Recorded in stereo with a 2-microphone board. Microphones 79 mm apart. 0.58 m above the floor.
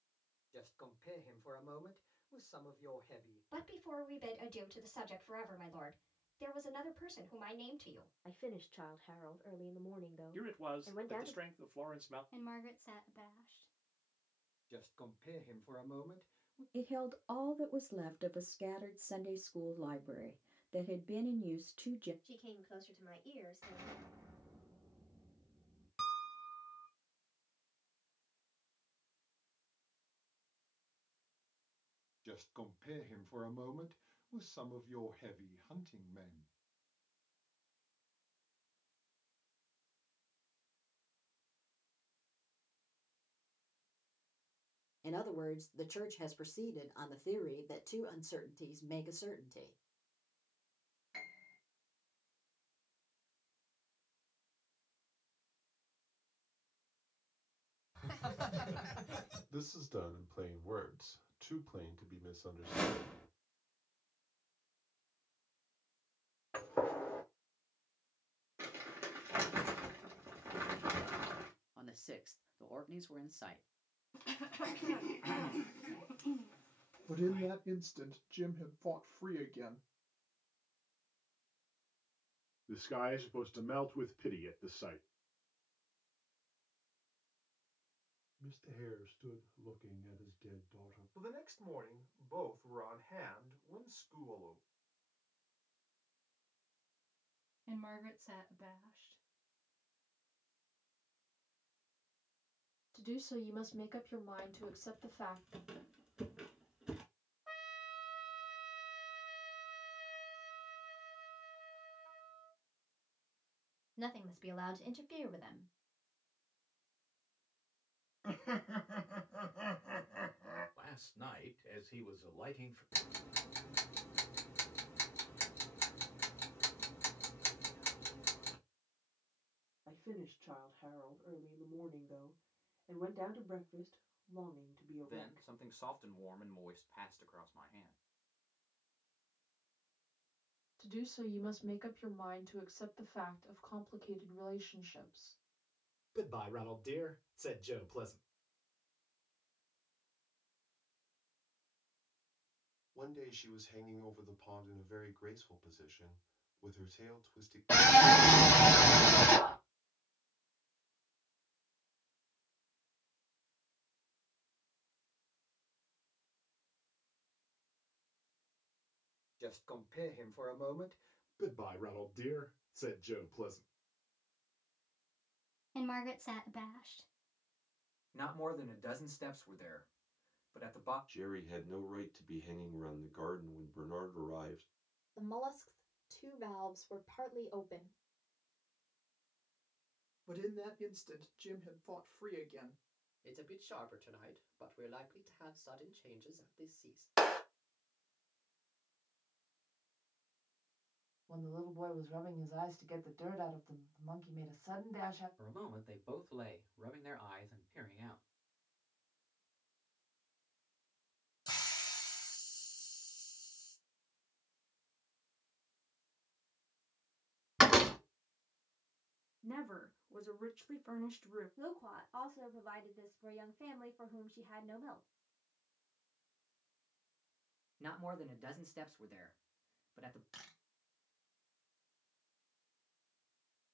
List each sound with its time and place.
0.5 s a man speaking: 40° left (ahead or behind), 1.5 m
3.5 s a woman speaking: 10° left (ahead or behind), 2.5 m
8.2 s a woman speaking: 15° left (ahead or behind), 0.7 m
10.3 s a man speaking: 15° right (ahead or behind), 0.7 m
12.3 s a woman speaking: 25° left (ahead or behind), 0.6 m
14.7 s a man speaking: 25° left (ahead or behind), 1.0 m
16.7 s a woman speaking: 25° right (ahead or behind), 0.6 m
22.2 s a woman speaking: 20° left (ahead or behind), 2.0 m
23.6 s an explosion: 50° right (ahead or behind), 1.2 m
26.0 s a piano: 5° left (ahead or behind), 0.6 m
32.2 s a man speaking: 5° right (ahead or behind), 0.8 m
45.0 s a woman speaking: 40° left (ahead or behind), 0.8 m
51.1 s a piano: 5° right (ahead or behind), 1.8 m
58.0 s laughter: 5° left (ahead or behind), 2 m
59.5 s a man speaking: 25° right (ahead or behind), 1.6 m
62.6 s a whoosh: 10° left (ahead or behind), 0.6 m
66.5 s a gunshot: 25° left (ahead or behind), 0.9 m
68.6 s crumpling: 35° right (ahead or behind), 1.1 m
71.8 s a man speaking: 10° right (ahead or behind), 0.6 m
74.1 s throat clearing: 25° left (ahead or behind), 0.8 m
77.1 s a woman speaking: 30° right (ahead or behind), 0.8 m
82.7 s a man speaking: 15° left (ahead or behind), 1.2 m
88.4 s a man speaking: 25° right (ahead or behind), 1.7 m
91.2 s a man speaking: 30° right (ahead or behind), 1.4 m
97.7 s a woman speaking: 25° right (ahead or behind), 0.8 m
102.9 s a woman speaking: 30° left (ahead or behind), 1.3 m
104.4 s a squeak: 10° right (ahead or behind), 1.0 m
107.5 s a trumpet: 5° right (ahead or behind), 0.5 m
114.0 s a woman speaking: centre (ahead or behind), 0.9 m
118.2 s laughter: 15° left (ahead or behind), 0.9 m
120.8 s a man speaking: 30° left (ahead or behind), 1.9 m
122.9 s ticking: 30° left (ahead or behind), 0.9 m
129.9 s a woman speaking: 45° right (ahead or behind), 1.3 m
135.1 s a man speaking: 20° left (ahead or behind), 0.7 m
140.8 s a woman speaking: 40° left (ahead or behind), 1.8 m
146.2 s a man speaking: centre (ahead or behind), 2 m
152.9 s a man speaking: 5° left (ahead or behind), 1.9 m
157.7 s a scream: 25° left (ahead or behind), 1.0 m
169.4 s a man speaking: 45° left (ahead or behind), 1.4 m
171.4 s a man speaking: 35° left (ahead or behind), 1.0 m
175.8 s a woman speaking: 10° left (ahead or behind), 0.9 m
178.1 s a man speaking: 40° left (ahead or behind), 1.5 m
181.1 s a man speaking: 5° left (ahead or behind), 1.2 m
185.2 s a woman speaking: 50° left (ahead or behind), 2.0 m
190.3 s a woman speaking: 15° right (ahead or behind), 1.0 m
193.2 s a man speaking: 25° right (ahead or behind), 0.9 m
197.2 s a clap: centre (ahead or behind), 1.1 m
201.3 s a woman speaking: 40° right (ahead or behind), 1.5 m
205.4 s a man speaking: 15° right (ahead or behind), 1.2 m
211.5 s a hiss: 70° left (ahead or behind), 0.7 m
217.6 s a door slam: 10° right (ahead or behind), 0.9 m
219.4 s a woman speaking: 10° right (ahead or behind), 1.0 m
221.6 s a woman speaking: 30° right (ahead or behind), 1.3 m
227.8 s a man speaking: 15° right (ahead or behind), 1.1 m
230.3 s a camera shutter: centre (ahead or behind), 1.0 m